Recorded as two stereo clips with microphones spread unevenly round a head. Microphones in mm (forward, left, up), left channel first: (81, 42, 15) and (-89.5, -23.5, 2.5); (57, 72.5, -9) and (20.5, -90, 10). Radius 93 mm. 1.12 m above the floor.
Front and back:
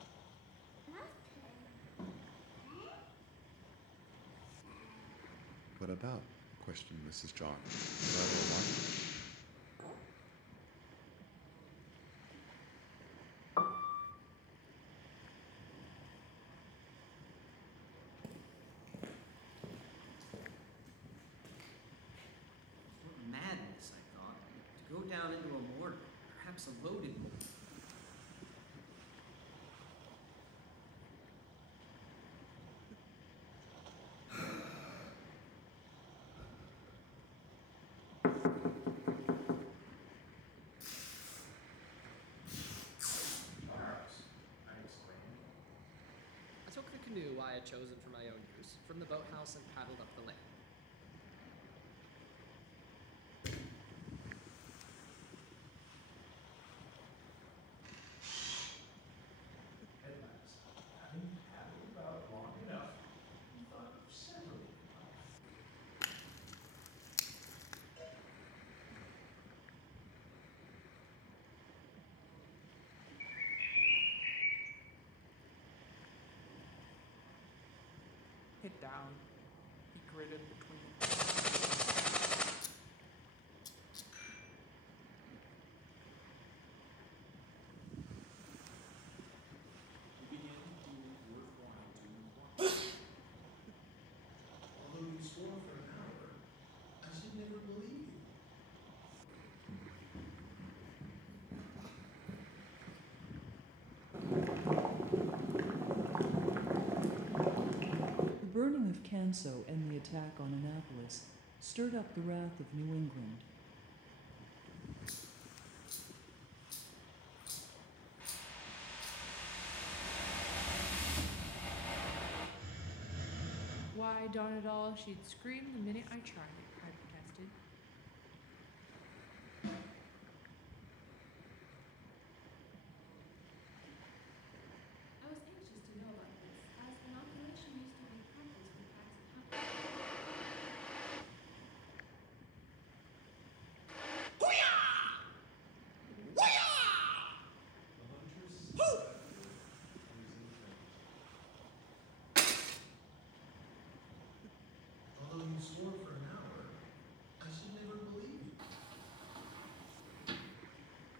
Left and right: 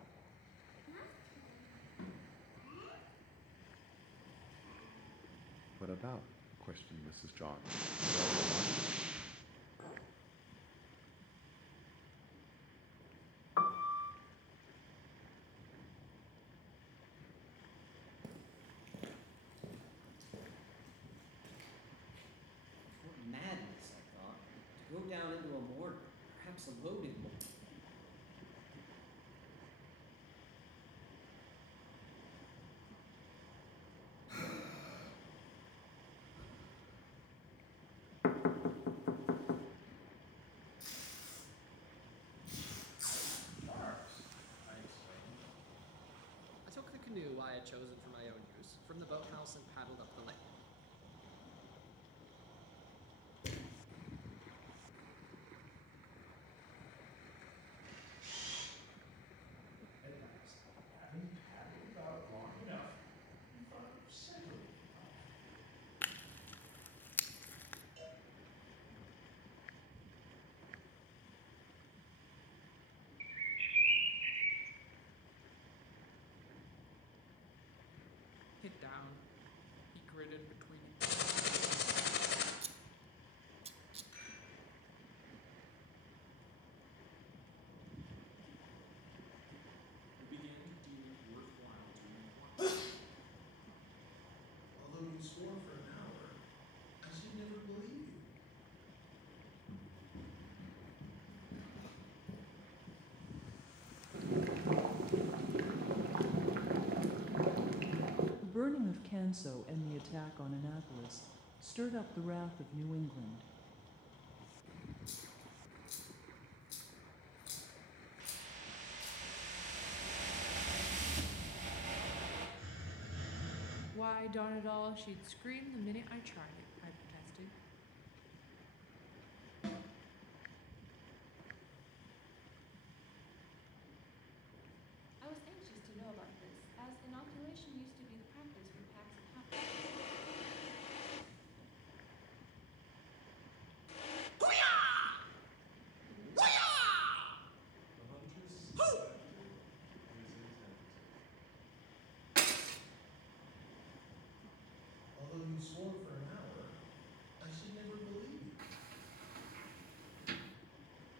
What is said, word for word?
What about? Questioned Missus John. Madness, I thought, to go down into a mortar, perhaps a loaded one. I took the canoe I had chosen for my own use from the boathouse and paddled up the lake. Hit down, he gritted between. We began to deem it worthwhile to watch. Although you swore for an hour, I should never believe you. The burning of Canso and the attack on Annapolis stirred up the wrath of New England. Why, darn it all, she'd scream the minute I tried it, I protested. I was anxious to know about this, as inoculation used to be practiced with packs of powder. Hoo-yah! Hoo-yah! The huntress Hoo! Although you swore for an hour, I should never believe you.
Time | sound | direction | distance
0.9 | a child speaking | 120° left | 1.3 m
5.8 | a man speaking | 175° left | 0.6 m
7.7 | an explosion | 20° right | 0.6 m
9.8 | a clink | 145° left | 1.6 m
13.6 | a piano | 85° left | 0.7 m
18.2 | footsteps | 115° right | 1.2 m
23.0 | a man speaking | 160° right | 1.8 m
27.4 | scissors | 35° right | 3 m
34.3 | breathing | 10° left | 8 m
38.2 | knocking | 55° left | 1.0 m
40.8 | tape being pulled | 10° left | 5 m
43.6 | a man speaking | 25° left | 5.5 m
46.7 | a man speaking | 130° right | 0.9 m
53.4 | a thud | 30° left | 1.7 m
57.8 | a camera shutter | 155° right | 3 m
60.0 | a man speaking | 45° right | 6 m
66.0 | tearing paper | straight ahead | 0.5 m
68.0 | a cowbell | 55° right | 3 m
73.2 | a bird | 50° right | 1.3 m
78.6 | a woman speaking | 100° left | 1.1 m
81.0 | typing on a keyboard | 100° left | 1.4 m
82.6 | scissors | 50° right | 0.7 m
84.1 | a rattle | 5° left | 7 m
90.2 | a man speaking | 115° right | 2.5 m
92.6 | a sneeze | 145° left | 1.2 m
94.8 | a man speaking | 65° left | 3.5 m
99.7 | running footsteps | 100° left | 3.5 m
104.1 | boiling | 85° right | 1.1 m
108.4 | a woman speaking | 165° left | 0.6 m
115.1 | a dropped coin | 85° left | 2.5 m
118.2 | a whoosh | 60° right | 2.0 m
122.6 | a hiss | 115° right | 2.5 m
123.9 | a woman speaking | 60° left | 1.1 m
129.6 | a snare drum | 15° right | 5.5 m
135.2 | a woman speaking | 10° right | 2.5 m
139.5 | a drawer | 90° left | 0.6 m
144.4 | a shout | 110° right | 1.2 m
148.0 | a man speaking | 35° right | 5.5 m
152.3 | breaking glass | 120° right | 0.8 m
155.2 | a man speaking | 165° right | 5.5 m
158.6 | a sliding door | 95° right | 0.8 m